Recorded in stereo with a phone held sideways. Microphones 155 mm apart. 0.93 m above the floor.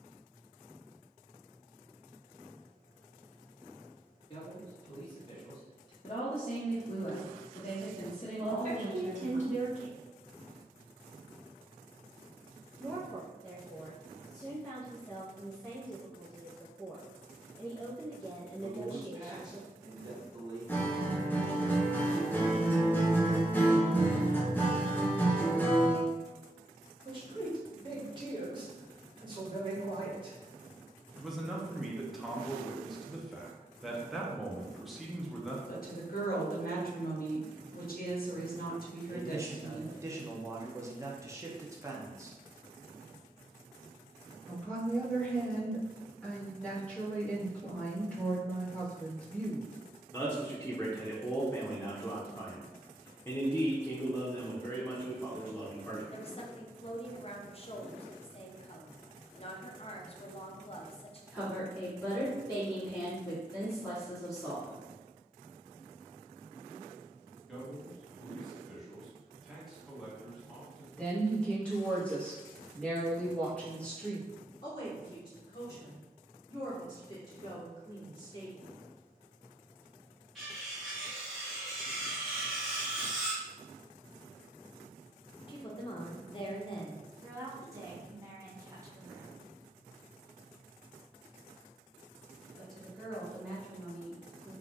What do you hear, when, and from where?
4.3 s a man speaking: 30° left (ahead or behind), 1.6 m
6.0 s a woman speaking: 45° left (ahead or behind), 0.7 m
8.4 s a woman speaking: 50° right (ahead or behind), 1.2 m
12.8 s a woman speaking: 5° left (ahead or behind), 0.8 m
18.6 s a man speaking: 25° right (ahead or behind), 1.1 m
20.7 s a guitar: 10° left (ahead or behind), 0.6 m
27.1 s a man speaking: 30° right (ahead or behind), 1.3 m
31.1 s a man speaking: centre (ahead or behind), 0.6 m
35.7 s a woman speaking: 70° left (ahead or behind), 0.9 m
39.1 s a man speaking: 20° right (ahead or behind), 0.5 m
44.5 s a woman speaking: 10° left (ahead or behind), 1.3 m
50.1 s a man speaking: 15° left (ahead or behind), 0.5 m
56.1 s a woman speaking: 40° left (ahead or behind), 0.5 m
61.3 s a woman speaking: 20° left (ahead or behind), 1.8 m
67.5 s a man speaking: centre (ahead or behind), 1.1 m
71.0 s a woman speaking: 5° left (ahead or behind), 1.2 m
74.6 s a woman speaking: 25° left (ahead or behind), 1.8 m
80.3 s cutlery clinking: centre (ahead or behind), 1.5 m
85.5 s a woman speaking: 30° left (ahead or behind), 0.6 m
87.2 s a woman speaking: 20° right (ahead or behind), 0.8 m
92.6 s a woman speaking: 5° left (ahead or behind), 1.7 m